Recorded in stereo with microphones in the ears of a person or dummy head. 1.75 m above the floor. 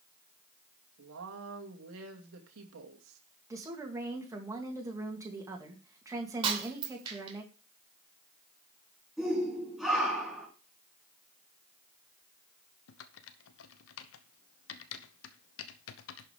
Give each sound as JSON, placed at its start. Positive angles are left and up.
{"t": 1.0, "sound": "a woman speaking", "side_deg": -80, "distance_m": 2.5}
{"t": 3.5, "sound": "a woman speaking", "side_deg": -20, "distance_m": 2.0}
{"t": 6.4, "sound": "breaking glass", "side_deg": -25, "distance_m": 3.0}
{"t": 9.2, "sound": "a shout", "side_deg": -5, "distance_m": 4.5}
{"t": 12.9, "sound": "typing on a keyboard", "side_deg": 80, "distance_m": 0.9}